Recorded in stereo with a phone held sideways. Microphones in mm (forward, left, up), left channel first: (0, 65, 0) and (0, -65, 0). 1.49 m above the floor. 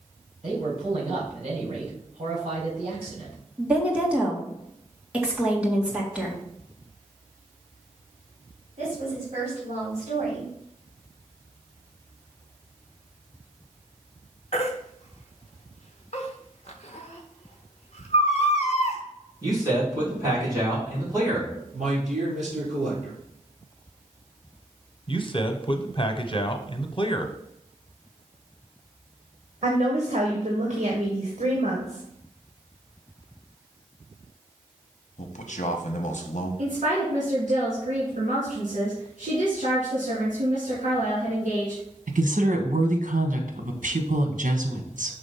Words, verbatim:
They were pulling up, at any rate, horrified at the accident. Benedetto! Exclaimed an inspector. This was his first long story. You said put the package out in the clear. My dear Mister Collector. You said put the package out in the clear. I've noticed how you've been looking at me these three months. We'll put you off in the most lonely. In spite of Mister Dill's grieved remonstrances, she discharged the servants whom Mister Carlyle had engaged. I consider it worthy conduct of a pupil of Jesuits.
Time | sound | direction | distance
0.4 | a man speaking | 45° right (ahead or behind) | 4 m
3.6 | a woman speaking | 10° right (ahead or behind) | 1.7 m
8.8 | a woman speaking | 50° right (ahead or behind) | 3.5 m
14.5 | a baby crying | 55° left (ahead or behind) | 0.9 m
19.4 | a man speaking | 25° right (ahead or behind) | 3 m
21.7 | a man speaking | 65° right (ahead or behind) | 3.5 m
25.1 | a man speaking | 40° left (ahead or behind) | 0.8 m
29.6 | a woman speaking | 60° right (ahead or behind) | 1.2 m
35.2 | a man speaking | 70° left (ahead or behind) | 1.0 m
36.6 | a woman speaking | 65° right (ahead or behind) | 2.5 m
42.1 | a woman speaking | 80° right | 1.1 m